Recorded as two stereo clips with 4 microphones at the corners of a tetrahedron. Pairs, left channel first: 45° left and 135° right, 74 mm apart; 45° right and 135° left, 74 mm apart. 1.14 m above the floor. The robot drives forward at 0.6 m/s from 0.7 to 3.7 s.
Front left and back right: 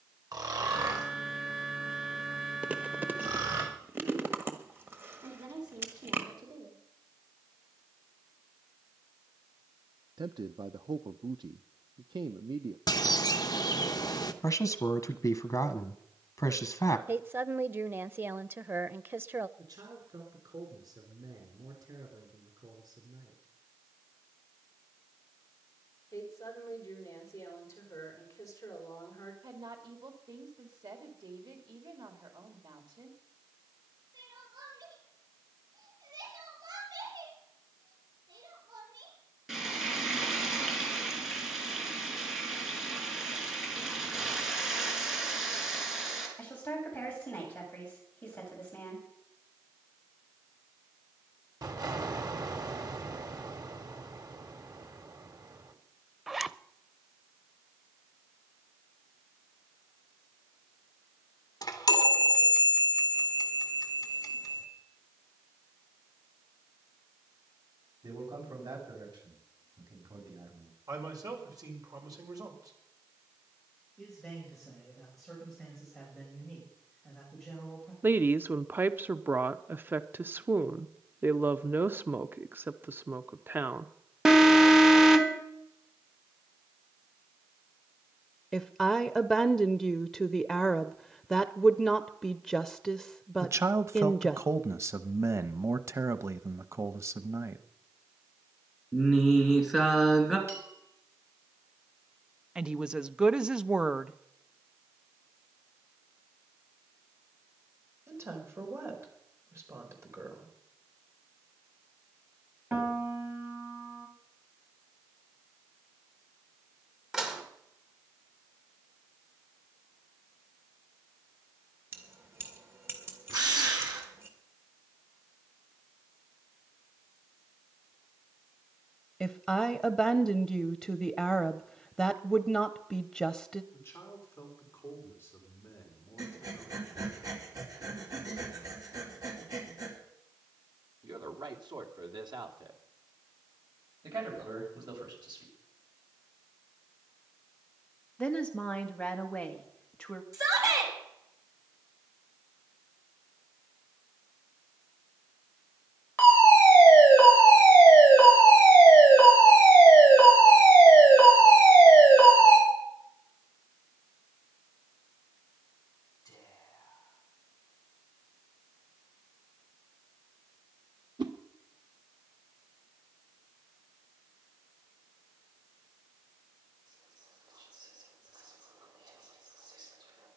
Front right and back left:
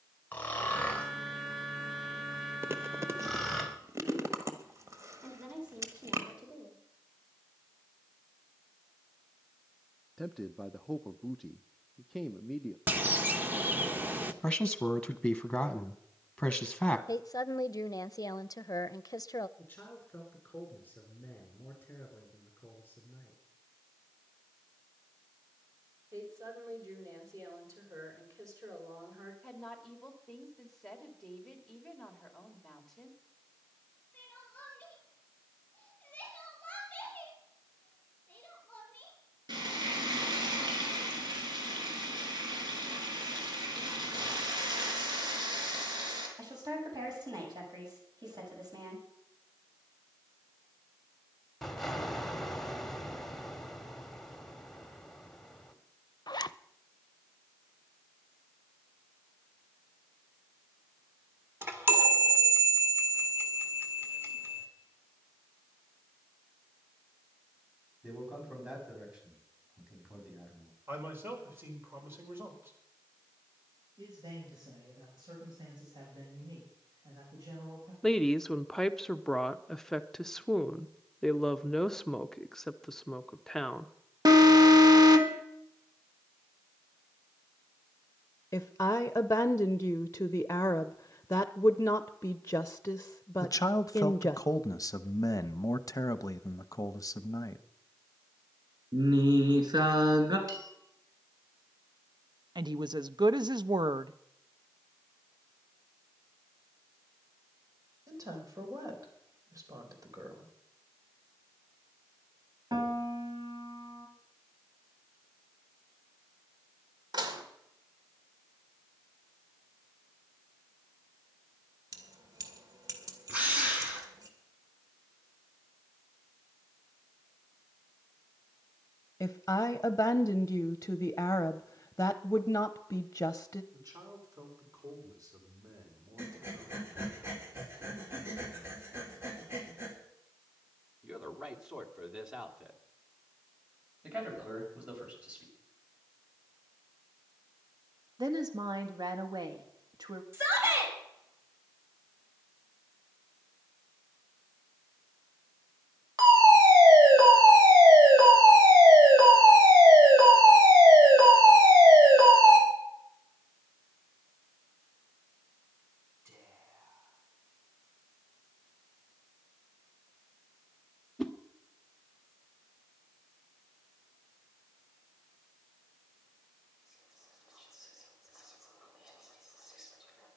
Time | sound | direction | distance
0.3 | snoring | 110° right | 3.5 m
2.6 | chewing | 165° left | 1.0 m
5.2 | a woman speaking | 150° right | 3 m
10.2 | a man speaking | 135° right | 0.5 m
12.9 | a bird | 70° left | 1.0 m
14.4 | a man speaking | 30° left | 1.1 m
17.1 | a woman speaking | 75° right | 0.6 m
19.6 | a man speaking | 110° right | 3.5 m
26.1 | a woman speaking | 95° left | 5 m
29.4 | a woman speaking | 130° right | 3 m
34.1 | crying | 115° right | 7 m
39.5 | frying | 140° left | 4.5 m
46.4 | a woman speaking | 115° left | 7.5 m
51.6 | an explosion | 130° right | 1.7 m
56.3 | a zipper | 50° right | 0.5 m
61.6 | a chime | 80° left | 1.8 m
68.0 | a man speaking | 150° right | 7.5 m
70.9 | a man speaking | 170° right | 4.5 m
74.0 | a man speaking | 130° left | 6.5 m
78.0 | a woman speaking | 125° right | 0.7 m
84.2 | an alarm | 140° left | 1.4 m
88.5 | a woman speaking | 45° right | 0.6 m
93.4 | a man speaking | 85° right | 0.8 m
98.9 | singing | 140° left | 2.5 m
100.5 | a bell | 170° left | 5 m
102.5 | a woman speaking | 145° left | 0.6 m
108.1 | a woman speaking | 170° left | 4.5 m
112.7 | a piano | 155° left | 2.5 m
117.1 | dishes clattering | 145° left | 2.5 m
121.9 | keys jangling | 170° left | 2.5 m
123.3 | a drill | 155° right | 4 m
129.2 | a woman speaking | 40° right | 0.7 m
133.7 | a man speaking | 105° left | 4 m
136.2 | breathing | 170° right | 4 m
141.0 | a man speaking | 145° right | 2.5 m
144.0 | a man speaking | 155° right | 6.5 m
148.2 | a woman speaking | 120° left | 1.9 m
150.3 | a shout | 170° right | 5.5 m
156.2 | a fire alarm | 110° left | 8 m
166.2 | whispering | 85° left | 8 m
171.2 | a whoosh | 130° right | 1.3 m
176.9 | whispering | 140° right | 4 m